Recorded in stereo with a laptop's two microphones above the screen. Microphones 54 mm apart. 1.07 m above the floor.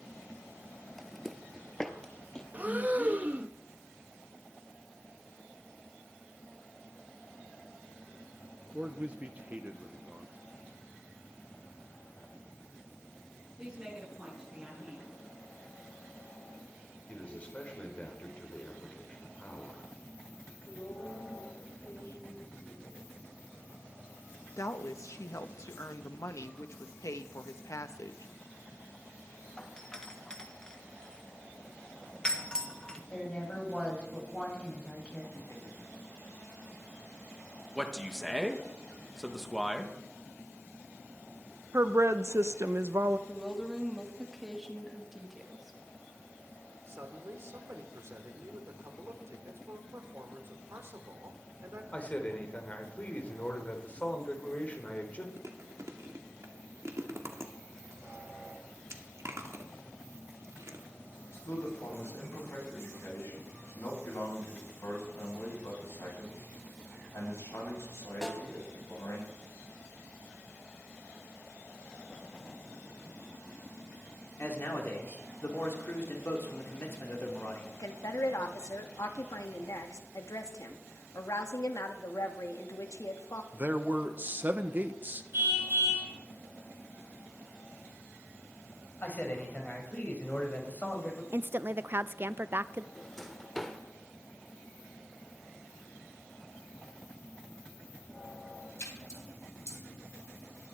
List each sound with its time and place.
1.0 s footsteps: 5° left (ahead or behind), 1.2 m; by 2.4 s 15° left (ahead or behind), 1.6 m
2.5 s breathing: 30° right (ahead or behind), 0.5 m
8.7 s a man speaking: 30° right (ahead or behind), 0.7 m
13.6 s a woman speaking: 10° right (ahead or behind), 9 m
17.1 s a man speaking: 25° left (ahead or behind), 3.5 m
20.6 s a woman speaking: 50° left (ahead or behind), 5 m
24.6 s a woman speaking: 70° left (ahead or behind), 1.0 m
29.6 s a doorbell: 15° left (ahead or behind), 1.4 m
33.1 s a woman speaking: 25° left (ahead or behind), 6.5 m
35.3 s laughter: 80° left, 9 m
37.8 s a man speaking: 5° right (ahead or behind), 1.1 m
41.7 s a woman speaking: 55° right (ahead or behind), 0.8 m
43.3 s a woman speaking: 5° right (ahead or behind), 1.8 m
46.9 s a man speaking: 55° right (ahead or behind), 3 m
51.9 s a man speaking: 30° left (ahead or behind), 3.5 m
55.4 s chewing: 65° right (ahead or behind), 2 m
61.3 s a man speaking: 60° left (ahead or behind), 9.5 m
68.2 s a snare drum: 5° left (ahead or behind), 4.5 m
74.4 s a man speaking: 50° left (ahead or behind), 4 m
77.8 s a woman speaking: 80° left, 1.8 m
83.5 s a man speaking: 35° right (ahead or behind), 1.0 m
85.3 s a car horn: 50° right (ahead or behind), 7.5 m
89.0 s a man speaking: 35° left (ahead or behind), 5.5 m
91.3 s a woman speaking: 40° right (ahead or behind), 0.6 m
93.0 s a drawer: 5° left (ahead or behind), 1.2 m
98.8 s a splash: 70° left (ahead or behind), 4 m